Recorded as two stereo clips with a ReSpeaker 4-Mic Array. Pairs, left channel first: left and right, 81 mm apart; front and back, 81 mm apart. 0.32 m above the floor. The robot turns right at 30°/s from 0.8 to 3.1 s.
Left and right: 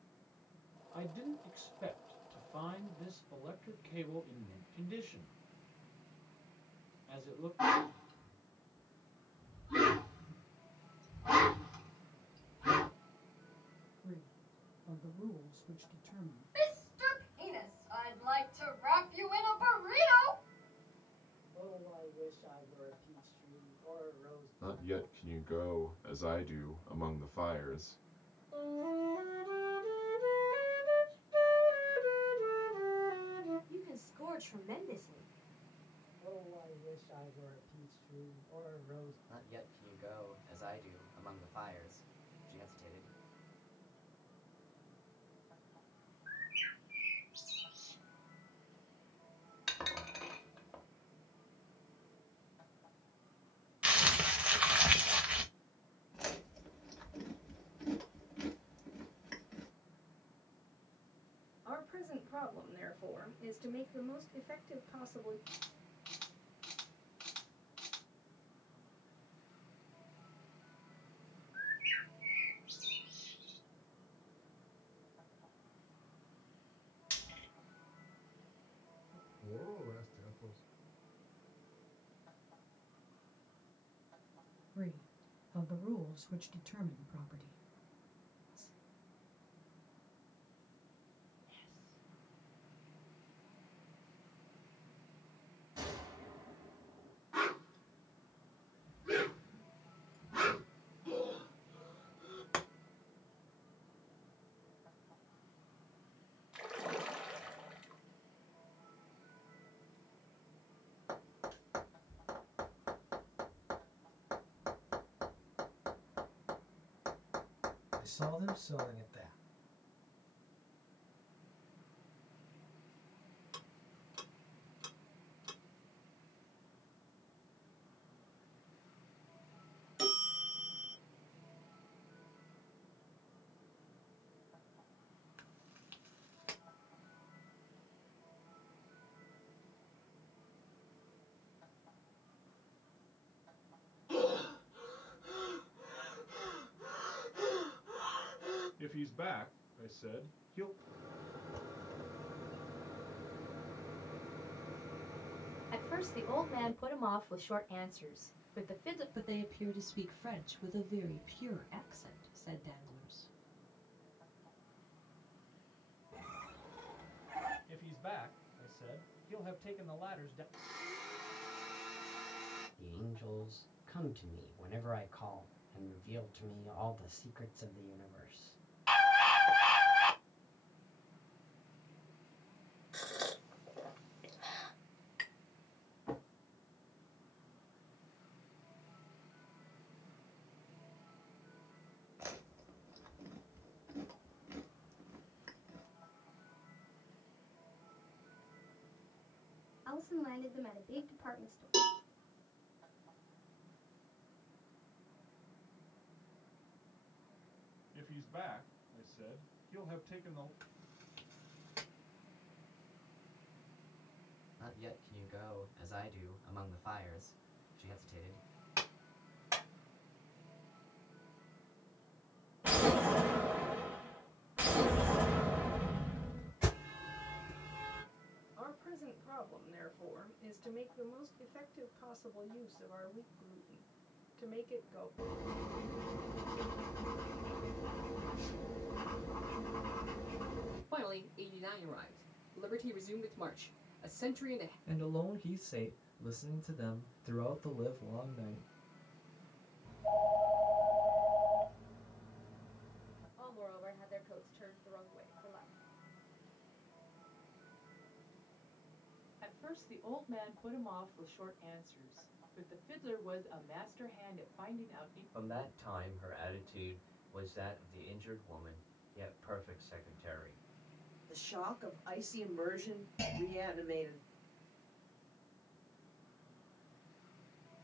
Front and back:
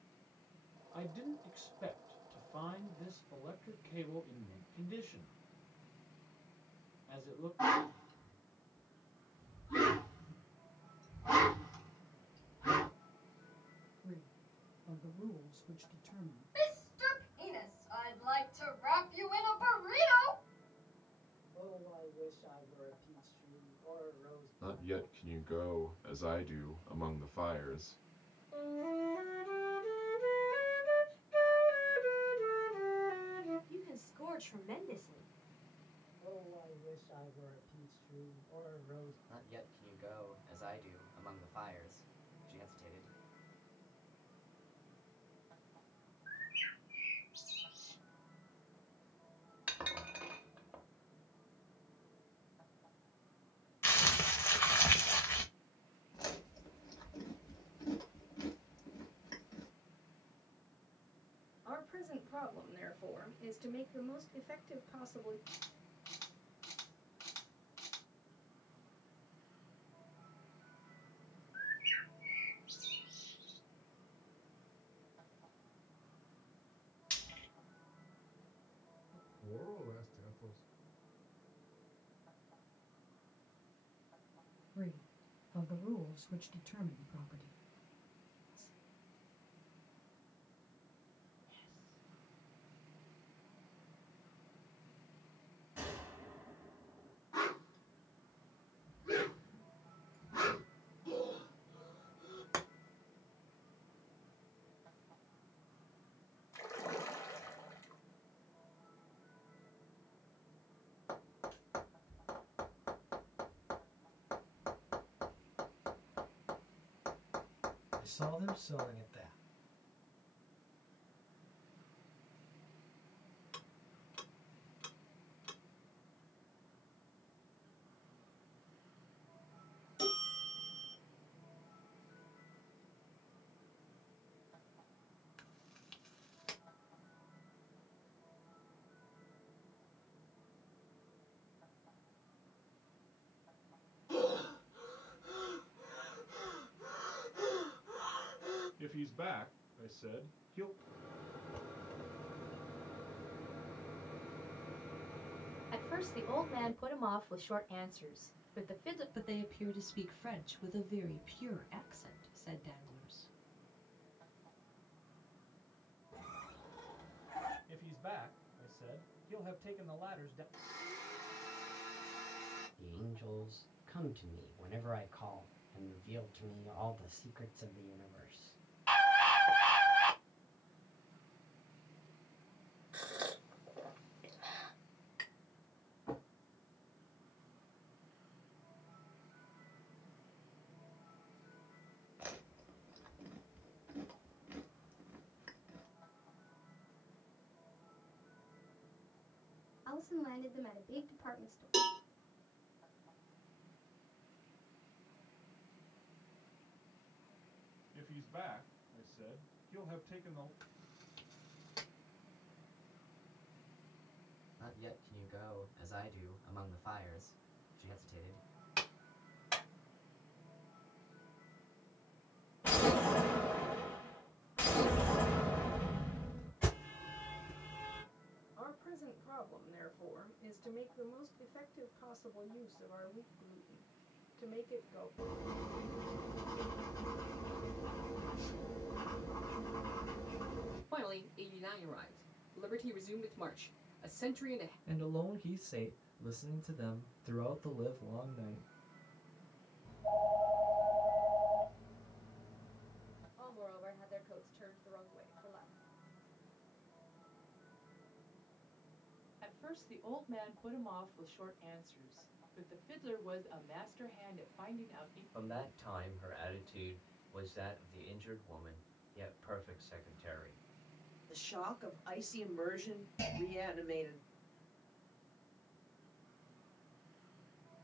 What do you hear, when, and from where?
0.9 s a man speaking: 75° right, 1.4 m; by 7.5 s 10° right, 1.4 m
7.6 s a whoosh: 15° right, 1.8 m
14.0 s a man speaking: 95° right, 0.9 m
16.6 s a shout: 25° right, 2 m
21.5 s a man speaking: 35° right, 1.5 m
24.6 s a man speaking: 65° left, 1.3 m
28.5 s a flute: 80° right, 0.9 m
33.7 s a woman speaking: 65° right, 1.4 m
36.2 s a man speaking: 20° right, 1.9 m
39.3 s a man speaking: 110° right, 1.3 m
46.3 s a bird: 45° right, 0.9 m
49.7 s dishes clattering: straight behind, 0.6 m
53.8 s crumpling: 25° right, 0.5 m
56.1 s chewing: 5° left, 1.0 m
61.6 s a woman speaking: 100° right, 1.2 m
65.5 s a camera shutter: 20° left, 1.1 m
71.5 s a bird: 35° left, 1.1 m
77.1 s frying: 55° left, 1.4 m
79.1 s a man speaking: 20° right, 2 m
84.8 s a man speaking: 25° right, 0.9 m
91.5 s whispering: 30° right, 1.4 m
95.8 s a gunshot: 115° right, 1.0 m
97.3 s a whoosh: straight ahead, 1.2 m
101.0 s breathing: 20° left, 0.7 m
102.5 s chopping: 160° left, 0.5 m
106.5 s a splash: 15° right, 0.5 m
111.1 s tapping: 45° right, 1.2 m
118.0 s a man speaking: 105° right, 1.5 m
123.5 s ticking: 70° right, 1.0 m
130.0 s a bell: 5° right, 1.3 m
135.4 s chewing: 75° right, 0.5 m
144.1 s breathing: 20° left, 1.5 m
148.8 s a man speaking: 120° left, 1.4 m
150.8 s a microwave: 60° right, 1.0 m
155.7 s a woman speaking: 60° left, 1.0 m
159.1 s a woman speaking: 90° right, 1.4 m
166.1 s a squeak: 35° right, 0.8 m
167.7 s a man speaking: 160° left, 1.1 m
170.5 s a blender: 10° right, 1.8 m
172.8 s a man speaking: 130° left, 1.0 m
178.9 s a scream: 15° left, 0.9 m
182.9 s a gasp: 160° left, 0.8 m
185.2 s tapping: 15° left, 1.6 m
192.2 s chewing: 125° right, 0.5 m
199.8 s a woman speaking: 15° right, 1.8 m
201.7 s a cowbell: 95° right, 1.0 m
207.9 s a man speaking: 140° right, 1.3 m
210.6 s chewing: 35° right, 1.2 m
214.6 s a man speaking: 10° right, 2.0 m
218.8 s a clap: 70° right, 1.5 m
222.6 s an explosion: 45° right, 0.9 m
226.6 s an alarm: 30° right, 2.0 m
228.6 s a woman speaking: 10° right, 1.3 m
235.2 s writing: 40° left, 0.9 m
240.9 s a man speaking: 110° right, 1.2 m
244.9 s a man speaking: 125° left, 1.5 m
249.8 s a phone ringing: 10° left, 1.3 m
253.4 s a woman speaking: 50° left, 1.3 m
259.4 s a woman speaking: 95° right, 1.3 m
265.3 s a man speaking: 90° right, 1.6 m
271.3 s a woman speaking: 80° right, 1.1 m
273.2 s a clunk: 40° left, 1.8 m